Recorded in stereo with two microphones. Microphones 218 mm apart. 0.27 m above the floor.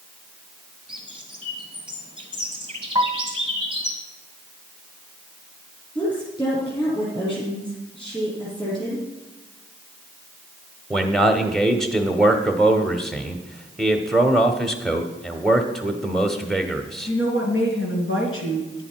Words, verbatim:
Books don't count with oceans, she asserted. When not engaged in the work of overseeing, he had thrown off his coat and worked with the most vigorous. Do you know what made him invite you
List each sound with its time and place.
0.9 s a bird: 25° right (ahead or behind), 2.5 m
3.0 s a piano: 15° right (ahead or behind), 1.1 m
6.0 s a woman speaking: 20° left (ahead or behind), 6.5 m
10.9 s a man speaking: centre (ahead or behind), 0.9 m
17.1 s a woman speaking: 70° left (ahead or behind), 3.5 m